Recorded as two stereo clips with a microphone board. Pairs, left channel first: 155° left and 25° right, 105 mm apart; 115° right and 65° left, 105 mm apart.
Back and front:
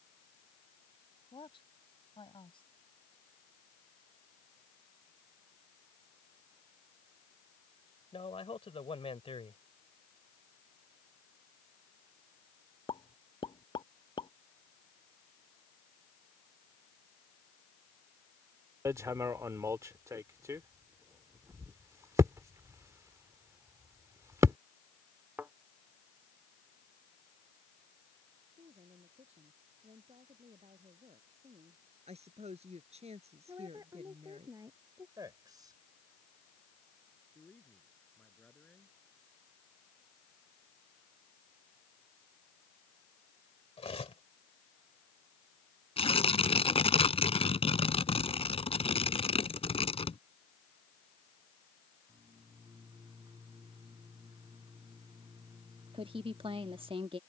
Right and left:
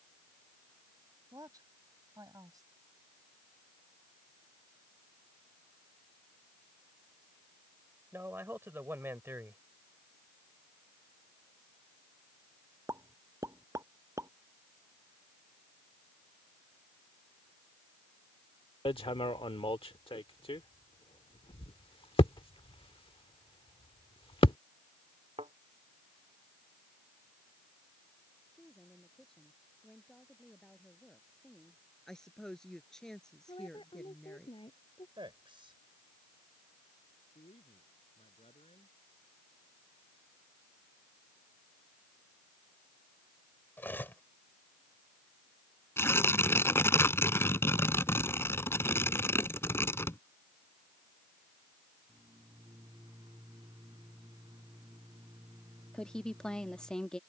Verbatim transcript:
"What?" I asked. No, I hold to the one-man theory. Sledgehammer on mulch, take two. Susan in the kitchen went doggedly about her work, singing, "I suppose you have chances here getting married." Night, X. Too easy. My brother in? Could he be playing the same game?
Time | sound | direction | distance
1.3 | a woman speaking | 120° left | ?
8.1 | a man speaking | 135° left | ?
12.9 | a pop | 125° left | ?
18.9 | hammering | 85° right | ?
25.4 | a thud | 50° left | ?
28.6 | a woman speaking | 30° right | ?
32.1 | a woman speaking | 30° right | ?
33.5 | a woman speaking | 75° right | ?
35.2 | a man speaking | 30° left | ?
37.4 | a man speaking | 125° right | ?
43.8 | cutlery clinking | 175° left | ?
46.0 | tearing paper | straight behind | ?
52.1 | a microwave | 20° left | ?
55.9 | a woman speaking | 30° right | ?